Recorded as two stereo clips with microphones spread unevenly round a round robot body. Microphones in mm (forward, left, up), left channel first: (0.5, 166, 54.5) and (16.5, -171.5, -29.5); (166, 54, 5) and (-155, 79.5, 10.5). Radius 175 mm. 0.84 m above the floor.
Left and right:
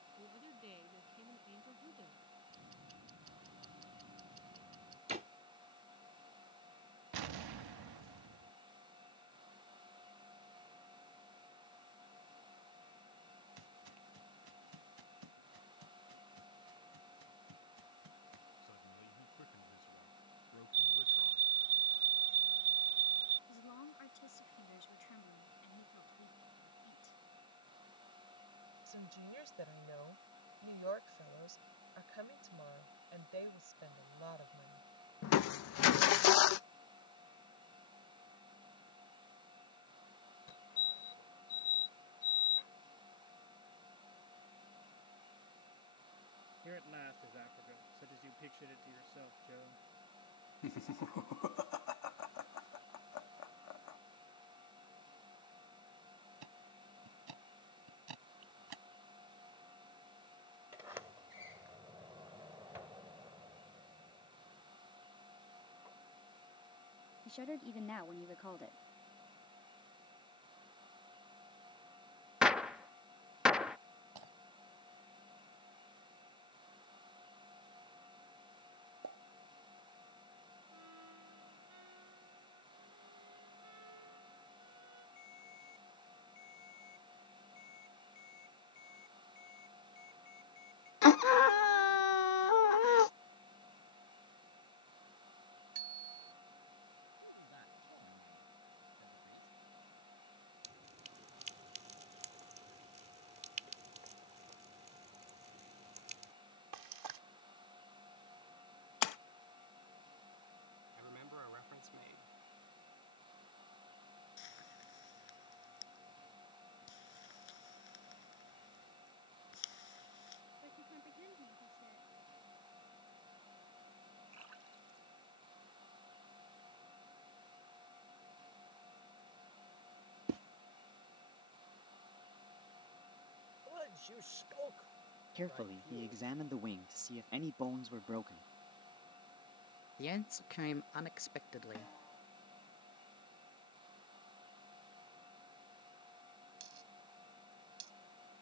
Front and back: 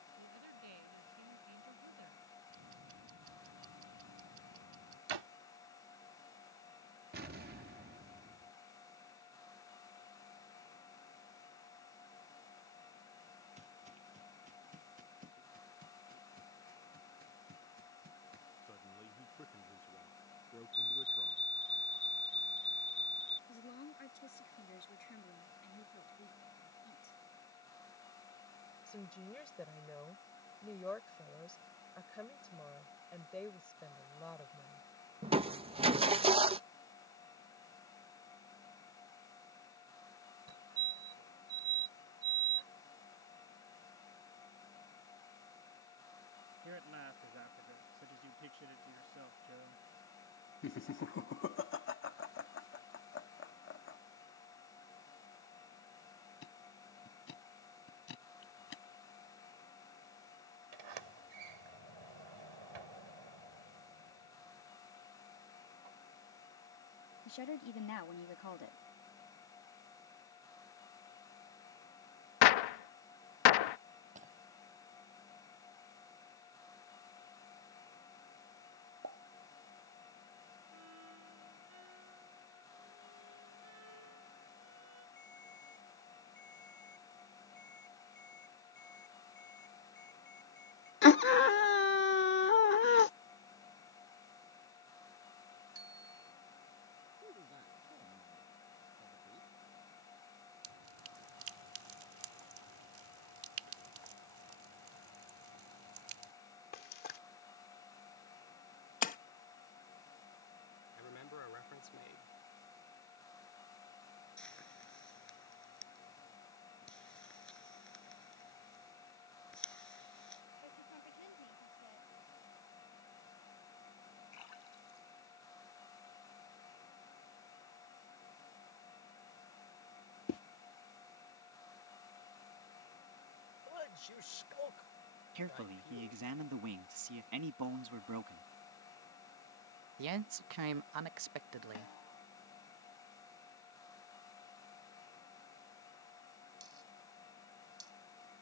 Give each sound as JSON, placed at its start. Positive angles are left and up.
{"t": 0.2, "sound": "a woman speaking", "azimuth_deg": -165}
{"t": 2.5, "sound": "ticking", "azimuth_deg": -140}
{"t": 5.1, "sound": "a door slam", "azimuth_deg": -160}
{"t": 7.1, "sound": "an explosion", "azimuth_deg": -120}
{"t": 13.6, "sound": "footsteps", "azimuth_deg": -115}
{"t": 18.6, "sound": "a man speaking", "azimuth_deg": 80}
{"t": 20.7, "sound": "a fire alarm", "azimuth_deg": -90}
{"t": 23.5, "sound": "a woman speaking", "azimuth_deg": 55}
{"t": 28.9, "sound": "a woman speaking", "azimuth_deg": -90}
{"t": 35.2, "sound": "crushing", "azimuth_deg": 120}
{"t": 40.5, "sound": "a fire alarm", "azimuth_deg": 135}
{"t": 46.6, "sound": "a man speaking", "azimuth_deg": -135}
{"t": 50.6, "sound": "laughter", "azimuth_deg": 50}
{"t": 56.4, "sound": "ticking", "azimuth_deg": -65}
{"t": 60.7, "sound": "a sliding door", "azimuth_deg": -170}
{"t": 67.2, "sound": "a woman speaking", "azimuth_deg": 0}
{"t": 72.4, "sound": "a gunshot", "azimuth_deg": -5}
{"t": 74.2, "sound": "breaking glass", "azimuth_deg": -115}
{"t": 79.0, "sound": "a pop", "azimuth_deg": -140}
{"t": 80.7, "sound": "a violin", "azimuth_deg": -130}
{"t": 85.2, "sound": "a ringtone", "azimuth_deg": 50}
{"t": 91.0, "sound": "a scream", "azimuth_deg": 50}
{"t": 95.8, "sound": "a bicycle bell", "azimuth_deg": -105}
{"t": 97.2, "sound": "a man speaking", "azimuth_deg": -105}
{"t": 100.6, "sound": "dripping", "azimuth_deg": -155}
{"t": 106.7, "sound": "frying", "azimuth_deg": -70}
{"t": 109.0, "sound": "a splash", "azimuth_deg": 55}
{"t": 111.0, "sound": "a man speaking", "azimuth_deg": -55}
{"t": 114.4, "sound": "frying", "azimuth_deg": 85}
{"t": 120.6, "sound": "a woman speaking", "azimuth_deg": -25}
{"t": 124.3, "sound": "a splash", "azimuth_deg": -40}
{"t": 130.3, "sound": "a zipper", "azimuth_deg": -55}
{"t": 133.7, "sound": "a man speaking", "azimuth_deg": -10}
{"t": 135.3, "sound": "a man speaking", "azimuth_deg": -155}
{"t": 140.0, "sound": "a man speaking", "azimuth_deg": 165}
{"t": 141.8, "sound": "a snare drum", "azimuth_deg": 10}
{"t": 146.6, "sound": "a dropped coin", "azimuth_deg": -105}